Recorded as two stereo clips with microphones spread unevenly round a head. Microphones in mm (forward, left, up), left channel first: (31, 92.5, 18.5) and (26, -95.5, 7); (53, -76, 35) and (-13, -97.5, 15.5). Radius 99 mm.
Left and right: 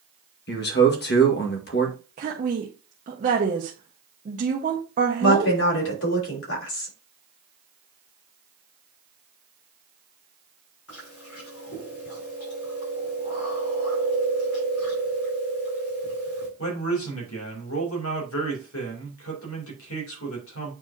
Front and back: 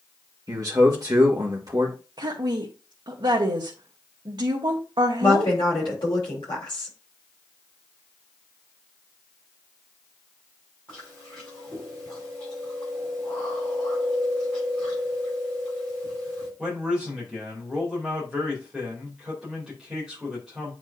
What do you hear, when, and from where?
0.5 s a man speaking: 130° left, 1.6 m
2.2 s a woman speaking: 145° right, 1.3 m
5.2 s a woman speaking: 80° left, 3.5 m
10.9 s chewing: 95° left, 6 m
16.6 s a man speaking: 115° left, 3 m